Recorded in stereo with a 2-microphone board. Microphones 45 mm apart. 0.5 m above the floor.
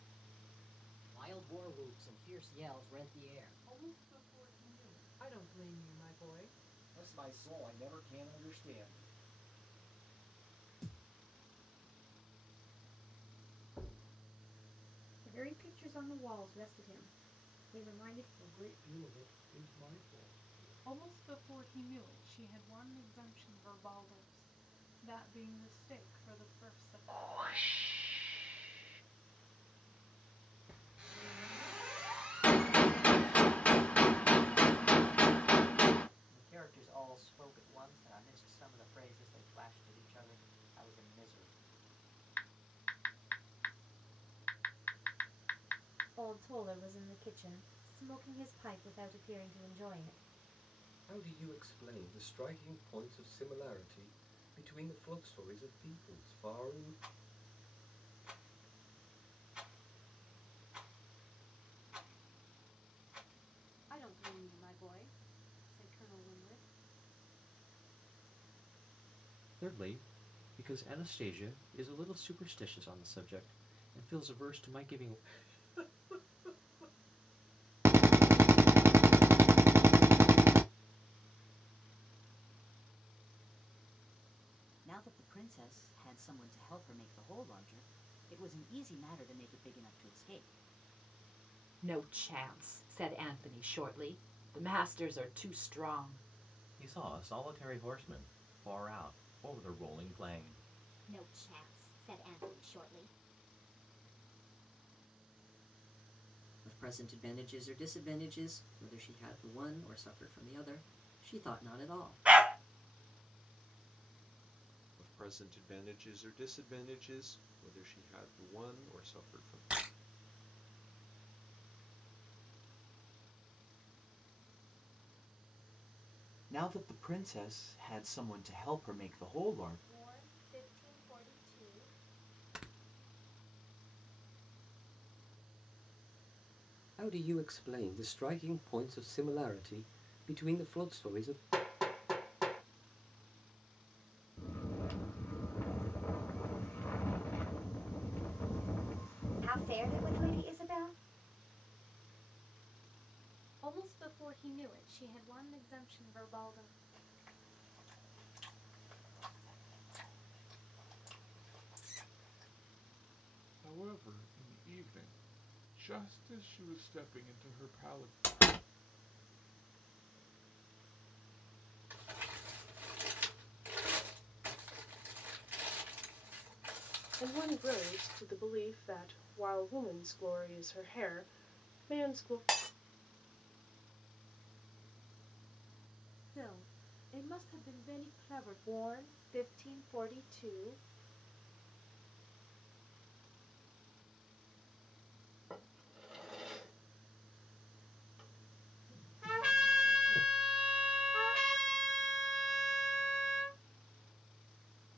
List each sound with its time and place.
1.1 s a man speaking: 10° left (ahead or behind), 2 m; by 3.6 s 45° right (ahead or behind), 1.8 m
3.7 s a woman speaking: 50° right (ahead or behind), 1.3 m
5.2 s a woman speaking: 25° left (ahead or behind), 1.8 m
7.0 s a man speaking: 50° right (ahead or behind), 1.7 m
10.8 s a thud: 5° left (ahead or behind), 1.1 m
13.8 s a thud: 10° left (ahead or behind), 1.8 m
15.2 s a woman speaking: 5° left (ahead or behind), 1.6 m
18.4 s a man speaking: 20° right (ahead or behind), 1.9 m
20.9 s a woman speaking: 5° right (ahead or behind), 1.9 m
27.1 s a whoosh: 35° right (ahead or behind), 0.8 m
30.7 s a squeak: 25° right (ahead or behind), 1.7 m
32.4 s a gunshot: 35° left (ahead or behind), 0.6 m
36.3 s a man speaking: 15° right (ahead or behind), 2.5 m
42.4 s typing on a keyboard: 50° left (ahead or behind), 0.6 m
46.2 s a woman speaking: 65° right (ahead or behind), 1.8 m
51.1 s a man speaking: 25° left (ahead or behind), 1.8 m
57.0 s a rattle: 20° right (ahead or behind), 2.5 m
63.9 s a woman speaking: 40° left (ahead or behind), 1.2 m
69.6 s a man speaking: 25° right (ahead or behind), 0.9 m
75.2 s a giggle: 25° right (ahead or behind), 1.5 m
77.8 s a drill: 75° right (ahead or behind), 0.5 m
84.8 s a man speaking: 15° left (ahead or behind), 0.9 m
91.8 s a woman speaking: 30° right (ahead or behind), 1.0 m
96.8 s a man speaking: 20° right (ahead or behind), 1.1 m
101.1 s a woman speaking: 5° right (ahead or behind), 1.2 m
102.4 s tapping: 85° right, 1.0 m
106.7 s a man speaking: centre (ahead or behind), 1.4 m
112.2 s a dog barking: 30° right (ahead or behind), 1.0 m
115.0 s a man speaking: 10° right (ahead or behind), 0.7 m
119.7 s a camera shutter: 30° right (ahead or behind), 2.5 m
126.5 s a man speaking: centre (ahead or behind), 0.8 m
129.9 s a woman speaking: 20° left (ahead or behind), 2 m
132.6 s snoring: 15° right (ahead or behind), 0.6 m
137.0 s a man speaking: 5° left (ahead or behind), 0.7 m
141.5 s hammering: 5° left (ahead or behind), 2.0 m
144.4 s snoring: 70° left (ahead or behind), 0.9 m
149.4 s a woman speaking: 65° right (ahead or behind), 1.9 m
153.6 s a woman speaking: centre (ahead or behind), 2 m
156.9 s chewing: 10° right (ahead or behind), 2.5 m
163.6 s a woman speaking: 30° right (ahead or behind), 1.0 m
168.2 s a door slam: 55° left (ahead or behind), 0.7 m
171.9 s crumpling: 55° right (ahead or behind), 1.9 m
177.2 s a woman speaking: 30° left (ahead or behind), 1.0 m
182.5 s breaking glass: 5° left (ahead or behind), 0.9 m
186.3 s a woman speaking: 35° left (ahead or behind), 1.0 m
188.7 s a woman speaking: 20° left (ahead or behind), 1.4 m
195.5 s a drawer: 10° right (ahead or behind), 0.9 m
199.2 s a trumpet: 25° right (ahead or behind), 1.8 m
201.1 s a trumpet: 15° left (ahead or behind), 1.4 m